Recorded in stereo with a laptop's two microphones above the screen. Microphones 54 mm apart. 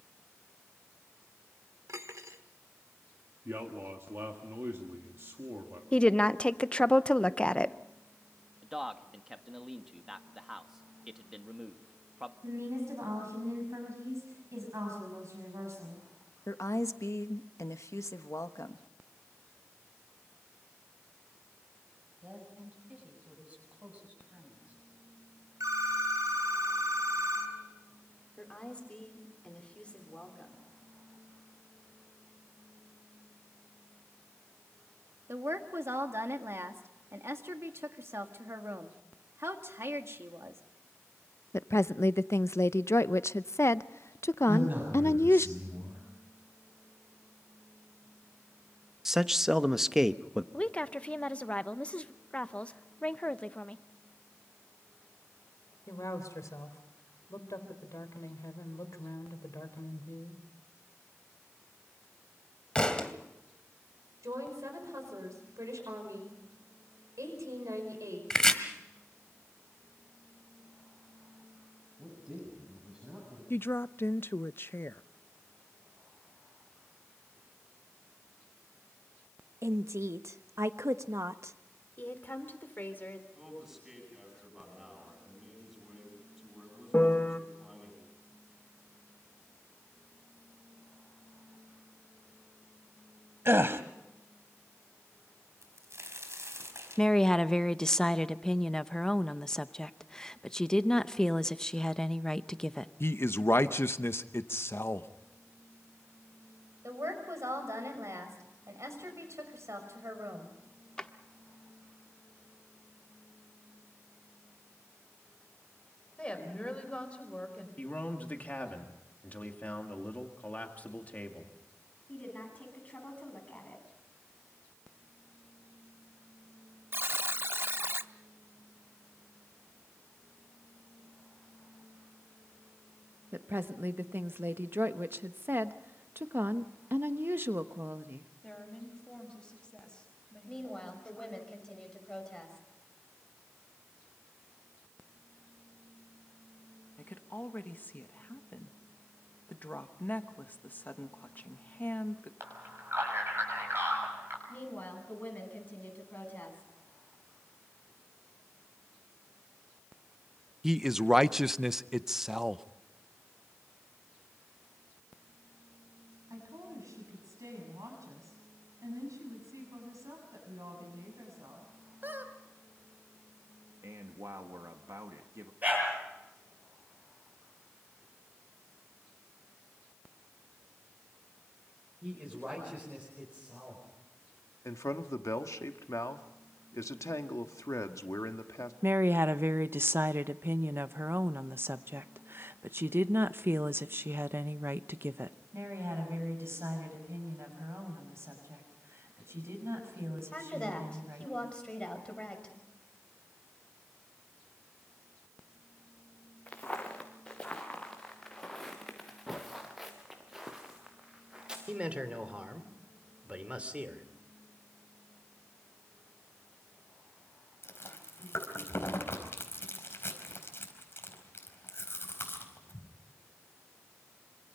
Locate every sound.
1.9 s cutlery clinking: 80° right, 1.6 m
3.5 s a man speaking: 50° right (ahead or behind), 2.0 m
5.9 s a woman speaking: 20° left (ahead or behind), 0.7 m
8.6 s a man speaking: 10° right (ahead or behind), 1.8 m
12.4 s a woman speaking: 65° right (ahead or behind), 6 m
16.5 s a woman speaking: 70° left (ahead or behind), 1.2 m
22.2 s a woman speaking: 30° right (ahead or behind), 6.5 m
25.6 s a phone ringing: 85° right, 3.5 m
28.4 s a woman speaking: 20° left (ahead or behind), 3.5 m
35.3 s a woman speaking: 55° right (ahead or behind), 2 m
41.5 s a woman speaking: 55° left (ahead or behind), 0.5 m
44.5 s a man speaking: 40° right (ahead or behind), 6.5 m
49.0 s a man speaking: 5° right (ahead or behind), 1.0 m
50.5 s a woman speaking: 25° left (ahead or behind), 0.9 m
55.9 s a woman speaking: 80° left, 3.5 m
62.8 s a thud: 20° left (ahead or behind), 2.5 m
64.2 s a woman speaking: 80° right, 5 m
68.3 s chopping: 10° left (ahead or behind), 1.5 m
72.0 s a man speaking: 15° right (ahead or behind), 7.5 m
73.5 s a woman speaking: 45° left (ahead or behind), 0.6 m
79.6 s a woman speaking: 65° right (ahead or behind), 1.1 m
82.0 s a woman speaking: 40° left (ahead or behind), 3.5 m
83.3 s a man speaking: 10° right (ahead or behind), 9 m
86.9 s a piano: 30° left (ahead or behind), 1.3 m
93.5 s a gasp: 50° right (ahead or behind), 1.2 m
95.6 s a crack: 60° right (ahead or behind), 5 m
97.0 s a woman speaking: 10° left (ahead or behind), 0.6 m
103.0 s a man speaking: 50° left (ahead or behind), 0.8 m
106.8 s a woman speaking: 65° right (ahead or behind), 5.5 m
111.0 s a drawer: 20° left (ahead or behind), 1.3 m
116.2 s a woman speaking: 20° left (ahead or behind), 4 m
117.8 s a man speaking: 30° left (ahead or behind), 2.5 m
122.1 s a woman speaking: 25° left (ahead or behind), 8.5 m
126.9 s a buzzer: 45° right (ahead or behind), 0.8 m
133.3 s a woman speaking: 45° right (ahead or behind), 0.9 m
138.4 s a woman speaking: 15° left (ahead or behind), 4.5 m
140.5 s a woman speaking: 15° left (ahead or behind), 6.5 m
147.0 s a woman speaking: 35° left (ahead or behind), 1.2 m
152.4 s a man speaking: 50° right (ahead or behind), 7 m
154.5 s a woman speaking: 30° left (ahead or behind), 9 m
160.6 s a man speaking: 10° right (ahead or behind), 0.5 m
166.3 s a woman speaking: 85° right, 7 m
172.0 s a squeak: 40° right (ahead or behind), 2.5 m
173.8 s a man speaking: 70° right (ahead or behind), 1.7 m
175.6 s a dog barking: 35° right (ahead or behind), 8.5 m
182.0 s a man speaking: 20° right (ahead or behind), 5 m
184.7 s a man speaking: 80° left, 1.6 m
188.8 s a woman speaking: 45° right (ahead or behind), 0.9 m
195.5 s a woman speaking: 55° right (ahead or behind), 6 m
200.3 s a woman speaking: 20° left (ahead or behind), 6 m
206.5 s footsteps: 25° left (ahead or behind), 5.5 m; by 211.6 s 15° right (ahead or behind), 6 m
211.7 s a man speaking: 25° right (ahead or behind), 3 m
217.6 s chewing: 50° left (ahead or behind), 4.5 m